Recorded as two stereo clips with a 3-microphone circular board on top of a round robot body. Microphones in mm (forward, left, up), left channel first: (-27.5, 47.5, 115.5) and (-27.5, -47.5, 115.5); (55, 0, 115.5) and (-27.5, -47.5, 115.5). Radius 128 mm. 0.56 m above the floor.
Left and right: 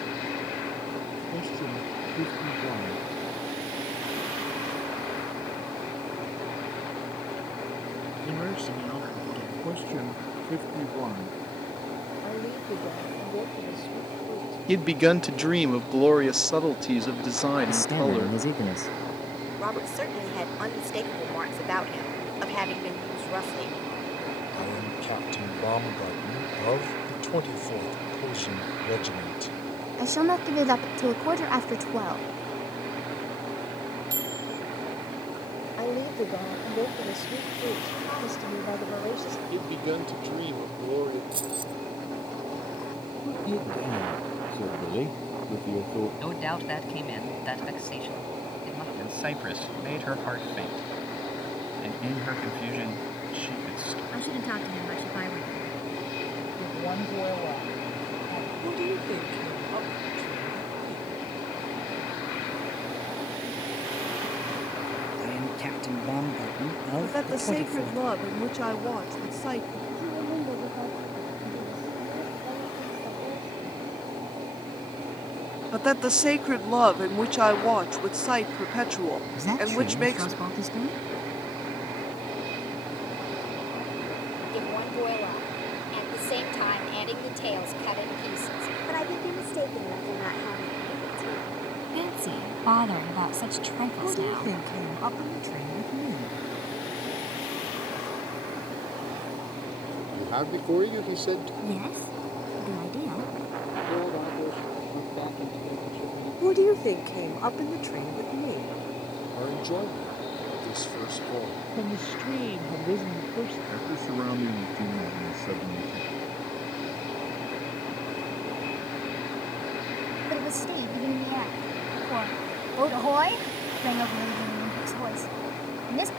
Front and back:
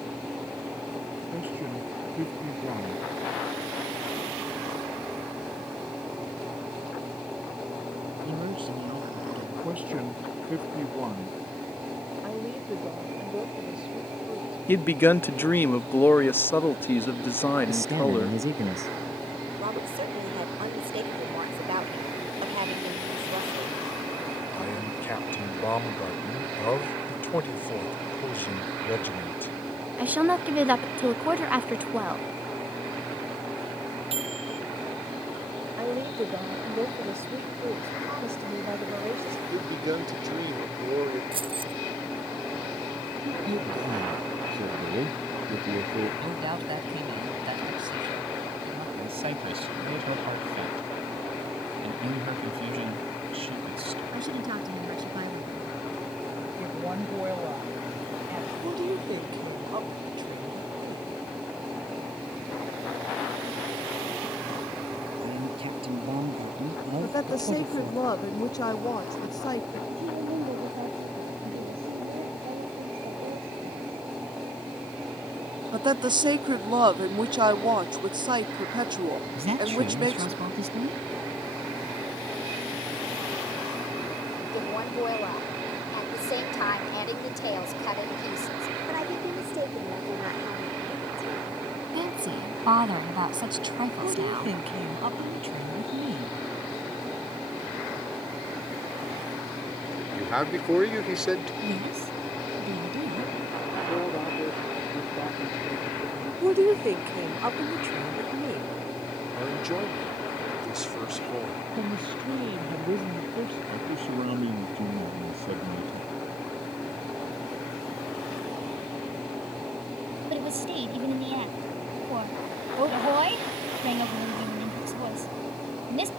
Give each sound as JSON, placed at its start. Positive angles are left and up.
{"t": 1.3, "sound": "a man speaking", "azimuth_deg": 135}
{"t": 8.2, "sound": "a man speaking", "azimuth_deg": 175}
{"t": 9.6, "sound": "a man speaking", "azimuth_deg": -105}
{"t": 12.2, "sound": "a woman speaking", "azimuth_deg": 130}
{"t": 14.7, "sound": "a man speaking", "azimuth_deg": -10}
{"t": 17.7, "sound": "a man speaking", "azimuth_deg": 150}
{"t": 19.6, "sound": "a woman speaking", "azimuth_deg": -175}
{"t": 24.5, "sound": "a man speaking", "azimuth_deg": 100}
{"t": 30.0, "sound": "a woman speaking", "azimuth_deg": -95}
{"t": 34.1, "sound": "a microwave", "azimuth_deg": -145}
{"t": 35.8, "sound": "a woman speaking", "azimuth_deg": 145}
{"t": 39.5, "sound": "a man speaking", "azimuth_deg": -105}
{"t": 41.3, "sound": "keys jangling", "azimuth_deg": -120}
{"t": 43.2, "sound": "a man speaking", "azimuth_deg": 165}
{"t": 46.2, "sound": "a man speaking", "azimuth_deg": 170}
{"t": 49.0, "sound": "a man speaking", "azimuth_deg": -165}
{"t": 54.1, "sound": "a woman speaking", "azimuth_deg": 165}
{"t": 56.6, "sound": "a woman speaking", "azimuth_deg": 140}
{"t": 58.6, "sound": "a woman speaking", "azimuth_deg": -110}
{"t": 65.2, "sound": "a man speaking", "azimuth_deg": 180}
{"t": 67.0, "sound": "a woman speaking", "azimuth_deg": 5}
{"t": 69.9, "sound": "a woman speaking", "azimuth_deg": -135}
{"t": 75.7, "sound": "a woman speaking", "azimuth_deg": -170}
{"t": 79.3, "sound": "a man speaking", "azimuth_deg": -145}
{"t": 84.5, "sound": "a woman speaking", "azimuth_deg": 85}
{"t": 88.9, "sound": "a woman speaking", "azimuth_deg": 155}
{"t": 91.9, "sound": "a woman speaking", "azimuth_deg": -110}
{"t": 94.0, "sound": "a woman speaking", "azimuth_deg": -145}
{"t": 100.1, "sound": "a man speaking", "azimuth_deg": -65}
{"t": 101.6, "sound": "a woman speaking", "azimuth_deg": -160}
{"t": 103.9, "sound": "a man speaking", "azimuth_deg": 100}
{"t": 106.4, "sound": "a woman speaking", "azimuth_deg": 145}
{"t": 109.4, "sound": "a man speaking", "azimuth_deg": 125}
{"t": 111.8, "sound": "a woman speaking", "azimuth_deg": 170}
{"t": 113.7, "sound": "a man speaking", "azimuth_deg": -145}
{"t": 120.3, "sound": "a woman speaking", "azimuth_deg": -150}